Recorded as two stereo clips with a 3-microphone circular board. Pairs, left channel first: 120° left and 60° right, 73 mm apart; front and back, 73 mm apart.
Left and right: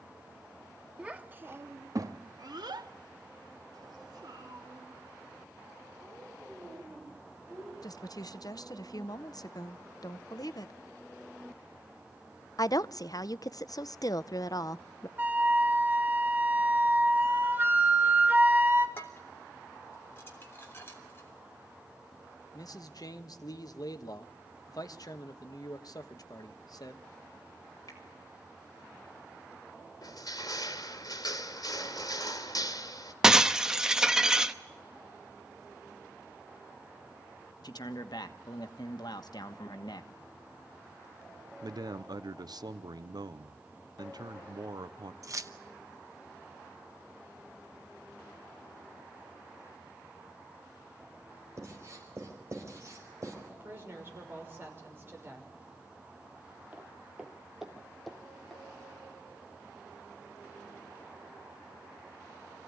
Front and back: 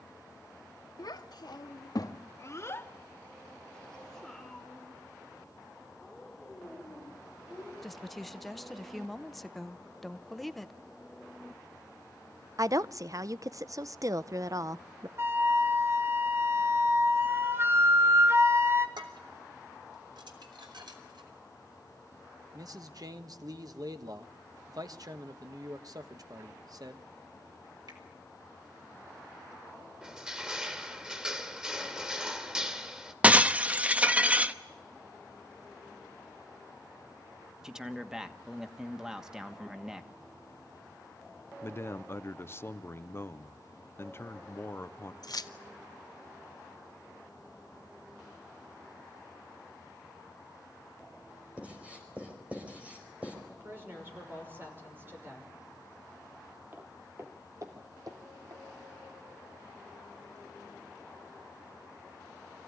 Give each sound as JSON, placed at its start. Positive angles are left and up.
{"t": 1.0, "sound": "a child speaking", "azimuth_deg": 15, "distance_m": 1.7}
{"t": 7.8, "sound": "a woman speaking", "azimuth_deg": 90, "distance_m": 0.8}
{"t": 12.6, "sound": "a woman speaking", "azimuth_deg": 145, "distance_m": 0.5}
{"t": 15.2, "sound": "a flute", "azimuth_deg": -120, "distance_m": 1.4}
{"t": 19.0, "sound": "dishes clattering", "azimuth_deg": 180, "distance_m": 3.0}
{"t": 22.5, "sound": "a man speaking", "azimuth_deg": 150, "distance_m": 1.3}
{"t": 27.9, "sound": "a finger snap", "azimuth_deg": 165, "distance_m": 4.5}
{"t": 30.0, "sound": "crushing", "azimuth_deg": 100, "distance_m": 1.9}
{"t": 33.2, "sound": "breaking glass", "azimuth_deg": -130, "distance_m": 0.7}
{"t": 37.6, "sound": "a man speaking", "azimuth_deg": 100, "distance_m": 1.3}
{"t": 41.6, "sound": "a man speaking", "azimuth_deg": -55, "distance_m": 0.8}
{"t": 45.2, "sound": "keys jangling", "azimuth_deg": -20, "distance_m": 0.9}
{"t": 51.6, "sound": "writing", "azimuth_deg": -105, "distance_m": 5.0}
{"t": 53.5, "sound": "a woman speaking", "azimuth_deg": -120, "distance_m": 6.0}
{"t": 56.7, "sound": "footsteps", "azimuth_deg": -120, "distance_m": 2.5}